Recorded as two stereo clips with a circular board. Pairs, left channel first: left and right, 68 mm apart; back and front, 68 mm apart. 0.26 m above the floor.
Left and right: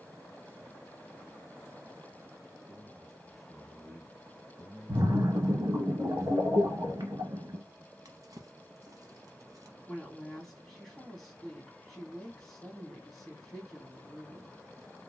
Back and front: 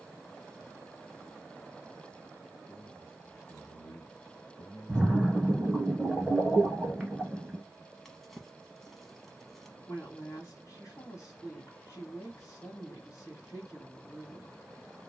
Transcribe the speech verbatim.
When at last she fell asleep, she waked suddenly to see a figure in the room.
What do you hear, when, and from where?
2.7 s a man speaking: 150° left, 1.8 m; by 5.4 s 135° right, 2 m
4.9 s a splash: 80° right, 1.5 m
8.1 s a drawer: 95° right, 0.8 m
9.9 s a woman speaking: 170° left, 2 m